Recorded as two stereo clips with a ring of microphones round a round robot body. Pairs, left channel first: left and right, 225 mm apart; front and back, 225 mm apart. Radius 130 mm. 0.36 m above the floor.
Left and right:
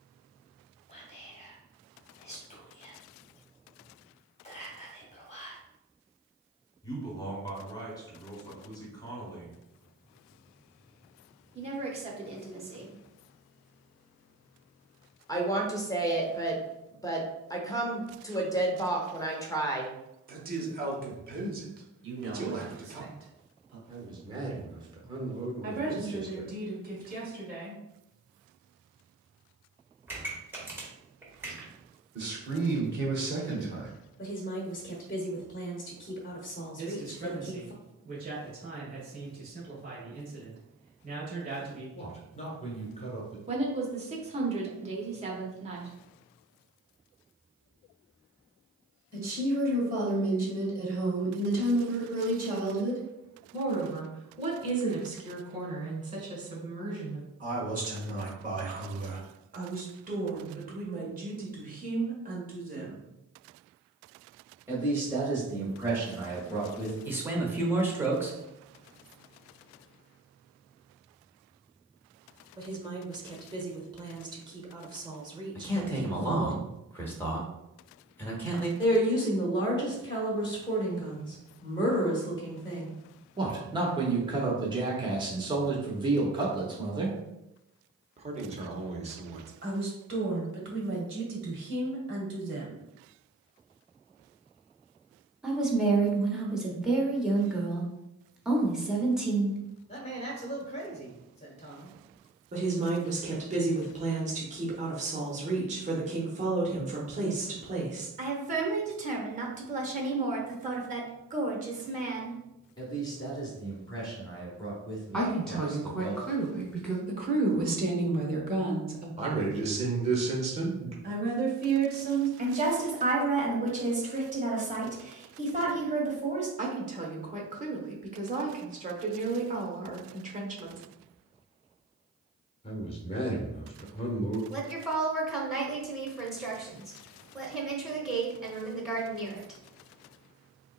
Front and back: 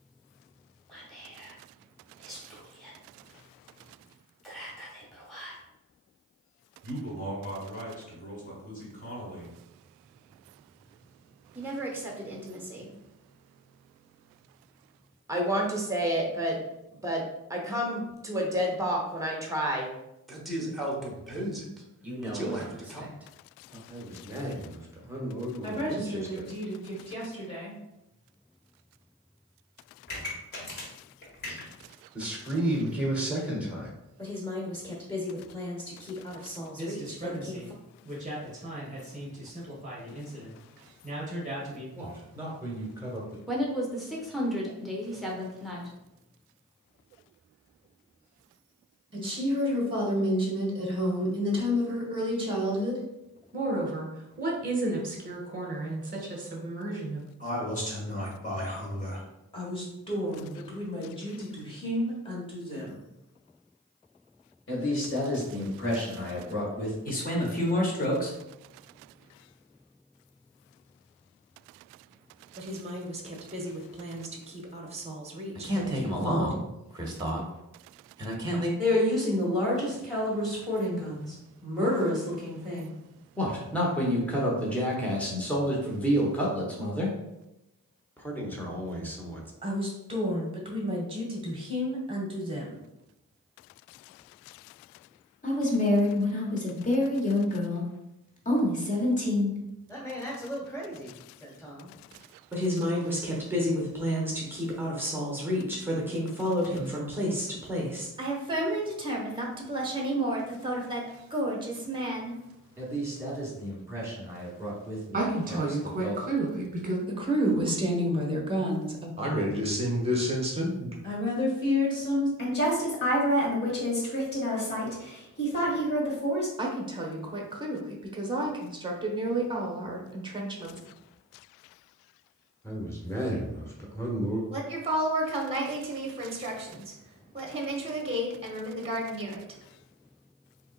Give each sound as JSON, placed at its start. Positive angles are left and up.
{"t": 0.9, "sound": "whispering", "azimuth_deg": 90, "distance_m": 1.4}
{"t": 6.8, "sound": "a man speaking", "azimuth_deg": 25, "distance_m": 1.6}
{"t": 11.6, "sound": "a woman speaking", "azimuth_deg": -110, "distance_m": 0.9}
{"t": 15.3, "sound": "a woman speaking", "azimuth_deg": 130, "distance_m": 0.8}
{"t": 20.3, "sound": "a man speaking", "azimuth_deg": -90, "distance_m": 1.1}
{"t": 22.0, "sound": "a man speaking", "azimuth_deg": -100, "distance_m": 1.7}
{"t": 23.9, "sound": "a man speaking", "azimuth_deg": -120, "distance_m": 1.0}
{"t": 25.6, "sound": "a woman speaking", "azimuth_deg": -60, "distance_m": 2.0}
{"t": 30.1, "sound": "a pop", "azimuth_deg": -15, "distance_m": 1.3}
{"t": 32.1, "sound": "a man speaking", "azimuth_deg": -100, "distance_m": 1.6}
{"t": 34.2, "sound": "a woman speaking", "azimuth_deg": 65, "distance_m": 1.0}
{"t": 36.7, "sound": "a man speaking", "azimuth_deg": -130, "distance_m": 2.0}
{"t": 42.0, "sound": "a man speaking", "azimuth_deg": 110, "distance_m": 1.5}
{"t": 43.5, "sound": "a woman speaking", "azimuth_deg": -90, "distance_m": 1.0}
{"t": 49.1, "sound": "a woman speaking", "azimuth_deg": -120, "distance_m": 1.6}
{"t": 53.5, "sound": "a woman speaking", "azimuth_deg": -140, "distance_m": 1.5}
{"t": 57.4, "sound": "a man speaking", "azimuth_deg": -45, "distance_m": 1.8}
{"t": 59.5, "sound": "a woman speaking", "azimuth_deg": -60, "distance_m": 1.7}
{"t": 64.7, "sound": "a man speaking", "azimuth_deg": -10, "distance_m": 1.6}
{"t": 67.0, "sound": "a man speaking", "azimuth_deg": -15, "distance_m": 1.2}
{"t": 72.6, "sound": "a woman speaking", "azimuth_deg": -145, "distance_m": 0.9}
{"t": 75.5, "sound": "a man speaking", "azimuth_deg": 150, "distance_m": 0.8}
{"t": 78.8, "sound": "a woman speaking", "azimuth_deg": 90, "distance_m": 1.2}
{"t": 83.4, "sound": "a man speaking", "azimuth_deg": -75, "distance_m": 1.0}
{"t": 88.2, "sound": "a man speaking", "azimuth_deg": -75, "distance_m": 0.9}
{"t": 89.6, "sound": "a woman speaking", "azimuth_deg": -115, "distance_m": 1.8}
{"t": 95.4, "sound": "a woman speaking", "azimuth_deg": -5, "distance_m": 1.2}
{"t": 99.9, "sound": "a man speaking", "azimuth_deg": 65, "distance_m": 1.2}
{"t": 102.5, "sound": "a woman speaking", "azimuth_deg": -105, "distance_m": 1.0}
{"t": 108.2, "sound": "a woman speaking", "azimuth_deg": -125, "distance_m": 1.1}
{"t": 112.8, "sound": "a man speaking", "azimuth_deg": 125, "distance_m": 1.4}
{"t": 115.1, "sound": "a woman speaking", "azimuth_deg": 175, "distance_m": 1.0}
{"t": 117.1, "sound": "a woman speaking", "azimuth_deg": -120, "distance_m": 1.1}
{"t": 119.2, "sound": "a man speaking", "azimuth_deg": -135, "distance_m": 1.0}
{"t": 121.0, "sound": "a woman speaking", "azimuth_deg": -65, "distance_m": 2.0}
{"t": 122.4, "sound": "a woman speaking", "azimuth_deg": -35, "distance_m": 1.8}
{"t": 126.6, "sound": "a woman speaking", "azimuth_deg": -120, "distance_m": 1.0}
{"t": 132.6, "sound": "a man speaking", "azimuth_deg": 65, "distance_m": 1.1}
{"t": 134.5, "sound": "a woman speaking", "azimuth_deg": -175, "distance_m": 0.8}